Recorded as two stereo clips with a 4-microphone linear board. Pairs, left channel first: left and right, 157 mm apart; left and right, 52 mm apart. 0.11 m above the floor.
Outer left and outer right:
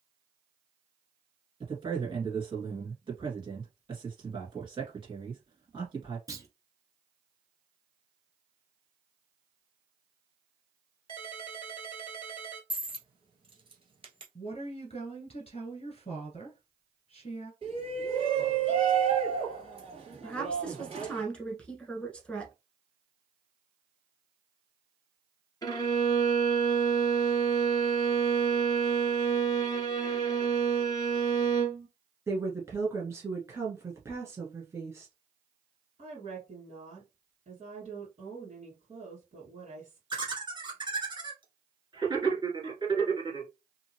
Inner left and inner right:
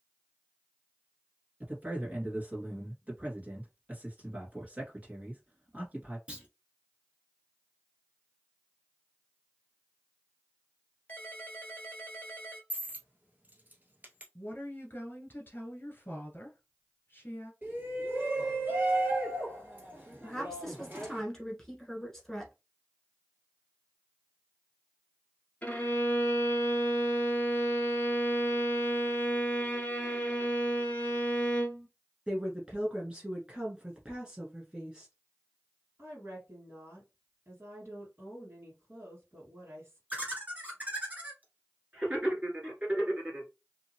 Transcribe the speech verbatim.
At the further end of the saloon, the president, assisted by four secretaries, occupied What are you going to tell your father? She asked. Perhaps this was the time to repeat Herbert's threat. They were the pilgrims who had come for the Passover feast. I reckon not, as I don't own any clothes but what I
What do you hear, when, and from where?
1.6 s a man speaking: 30° right (ahead or behind), 1.7 m
6.3 s a clunk: 20° right (ahead or behind), 1.0 m
11.1 s a ringtone: 30° left (ahead or behind), 1.4 m
12.7 s a dropped coin: 35° right (ahead or behind), 0.9 m
14.3 s a woman speaking: 40° left (ahead or behind), 1.7 m
17.6 s a shout: 40° right (ahead or behind), 2.5 m
20.2 s a woman speaking: 5° left (ahead or behind), 1.2 m
25.6 s a violin: 25° left (ahead or behind), 1.1 m
32.3 s a woman speaking: 20° right (ahead or behind), 1.1 m
36.0 s a woman speaking: 50° right (ahead or behind), 2.5 m
40.1 s laughter: 30° right (ahead or behind), 1.6 m